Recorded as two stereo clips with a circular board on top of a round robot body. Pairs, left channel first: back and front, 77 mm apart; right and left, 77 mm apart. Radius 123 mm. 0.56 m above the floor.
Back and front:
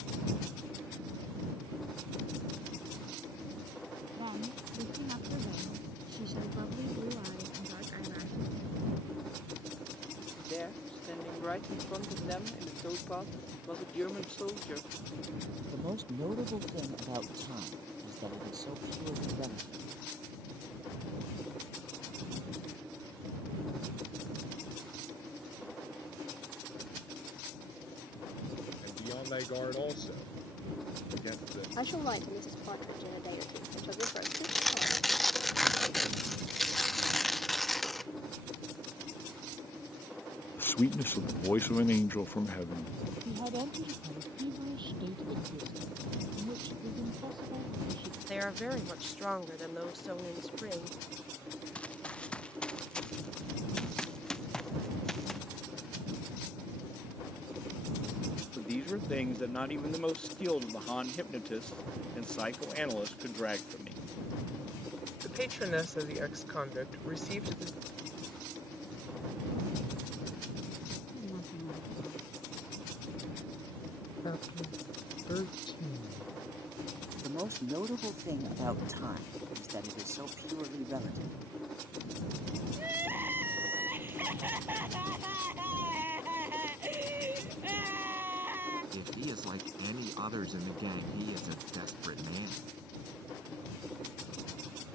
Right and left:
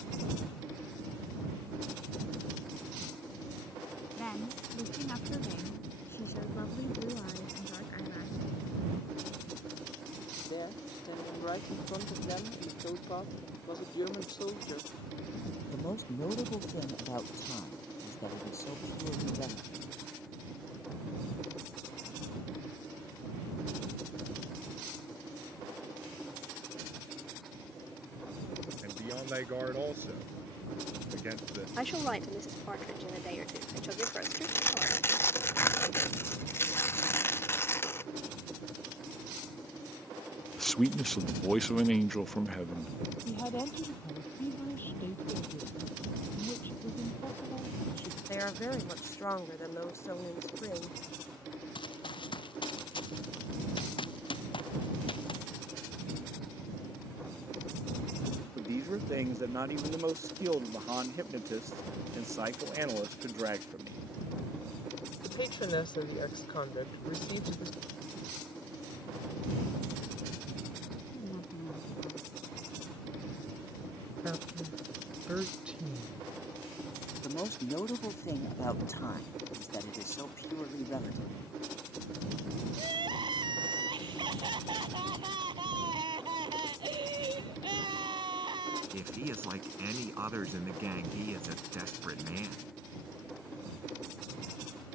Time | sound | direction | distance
4.2 | a woman speaking | 10° right | ?
10.5 | a woman speaking | 105° right | ?
15.7 | a man speaking | 40° right | ?
28.8 | a man speaking | 150° left | ?
31.8 | a woman speaking | straight behind | ?
34.0 | tearing paper | 95° right | ?
40.6 | a man speaking | 175° right | ?
43.2 | a woman speaking | 25° right | ?
48.3 | a woman speaking | 85° right | ?
51.8 | running footsteps | 105° right | ?
58.6 | a man speaking | 105° left | ?
65.2 | a woman speaking | 85° right | ?
71.1 | a woman speaking | 135° right | ?
74.2 | a woman speaking | 165° left | ?
77.2 | a man speaking | 45° right | ?
82.8 | crying | 65° left | ?
88.9 | a man speaking | 25° left | ?